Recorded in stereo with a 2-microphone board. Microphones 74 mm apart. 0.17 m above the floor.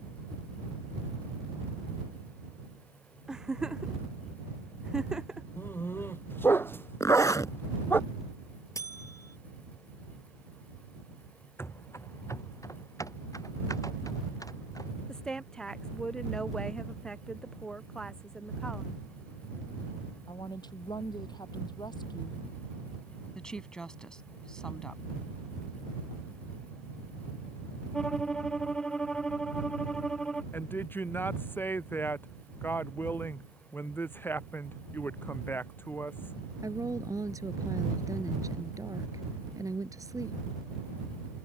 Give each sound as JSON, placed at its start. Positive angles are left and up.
{"t": 3.3, "sound": "a giggle", "side_deg": -10}
{"t": 5.6, "sound": "a dog barking", "side_deg": 30}
{"t": 7.0, "sound": "a zipper", "side_deg": 50}
{"t": 8.8, "sound": "a buzzer", "side_deg": 45}
{"t": 11.6, "sound": "running footsteps", "side_deg": 35}
{"t": 15.1, "sound": "a woman speaking", "side_deg": 10}
{"t": 20.3, "sound": "a woman speaking", "side_deg": 75}
{"t": 23.4, "sound": "a woman speaking", "side_deg": 10}
{"t": 27.9, "sound": "a violin", "side_deg": 10}
{"t": 30.5, "sound": "a woman speaking", "side_deg": 30}
{"t": 36.6, "sound": "a woman speaking", "side_deg": -50}